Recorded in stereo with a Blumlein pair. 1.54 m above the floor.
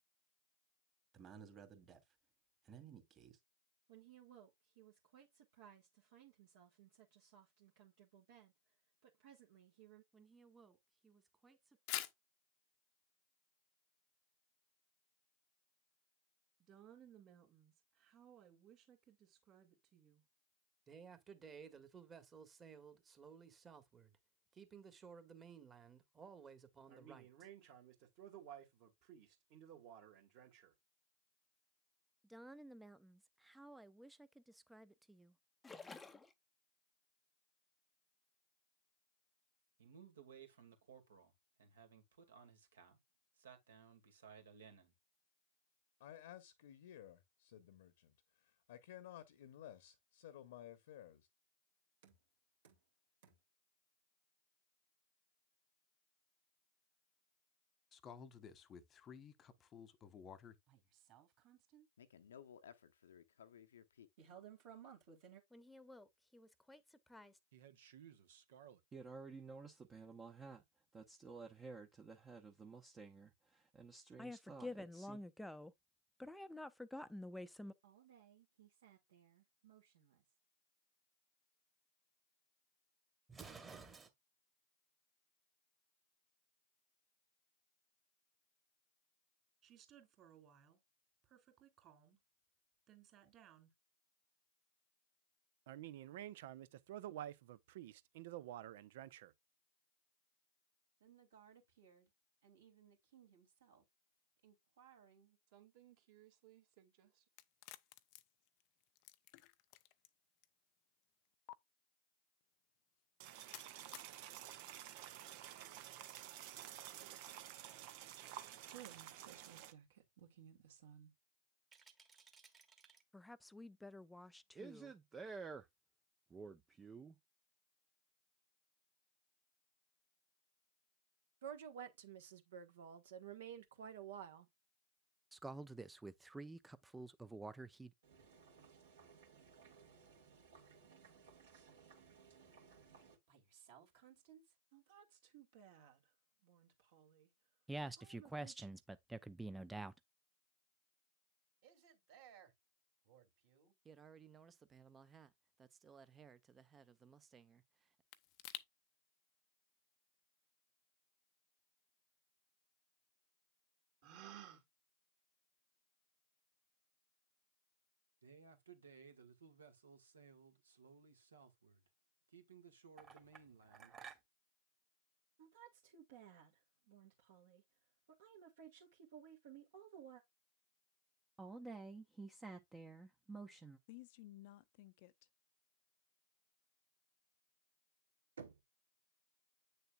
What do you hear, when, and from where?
1.1 s a man speaking: 30° right, 2 m
3.9 s a woman speaking: 55° right, 1.5 m
10.1 s a woman speaking: 15° right, 1.8 m
11.9 s tearing paper: 45° left, 0.9 m
16.6 s a woman speaking: 30° right, 2.5 m
20.9 s a man speaking: 25° right, 1.7 m
26.9 s a man speaking: 45° right, 2 m
32.2 s a woman speaking: 10° right, 0.8 m
35.6 s a splash: 10° left, 0.8 m
39.8 s a man speaking: 60° right, 2 m
46.0 s a man speaking: 60° left, 1.2 m
52.0 s knocking: 55° right, 2 m
57.9 s a man speaking: 25° left, 1.2 m
60.7 s a woman speaking: 40° right, 3 m
62.0 s a man speaking: 70° left, 1.0 m
64.2 s a man speaking: 50° right, 2.5 m
65.5 s a woman speaking: straight ahead, 1.2 m
67.5 s a man speaking: 55° right, 1.1 m
68.9 s a man speaking: 20° right, 1.1 m
74.2 s a woman speaking: straight ahead, 0.8 m
77.8 s a woman speaking: 60° right, 1.6 m
83.3 s an explosion: 20° right, 1.6 m
89.6 s a woman speaking: 35° right, 3 m
95.7 s a man speaking: 55° right, 0.7 m
101.0 s a woman speaking: 65° right, 3 m
105.5 s a woman speaking: 45° right, 2.5 m
107.4 s a crack: 45° left, 0.6 m
113.2 s boiling: 45° right, 0.7 m
118.7 s a woman speaking: 55° right, 2 m
121.7 s a rattle: 20° right, 1.6 m
123.1 s a woman speaking: straight ahead, 0.5 m
124.5 s a man speaking: 20° right, 0.7 m
131.4 s a woman speaking: 60° right, 1.3 m
135.3 s a man speaking: 10° right, 0.6 m
138.0 s boiling: 60° right, 2.5 m
143.3 s a woman speaking: 50° right, 2.5 m
144.7 s a woman speaking: 55° right, 2.0 m
147.7 s a man speaking: 10° right, 0.5 m
151.6 s a man speaking: 50° right, 3 m
153.8 s a man speaking: 25° right, 0.9 m
158.1 s a pop: 45° left, 0.7 m
164.0 s a gasp: 55° right, 2.5 m
168.2 s a man speaking: 70° right, 1.6 m
173.0 s a clink: 30° right, 2 m
175.4 s a woman speaking: 55° right, 1.8 m
181.4 s a woman speaking: 15° right, 0.9 m
183.9 s a woman speaking: 50° left, 0.8 m
188.4 s knocking: 65° right, 1.0 m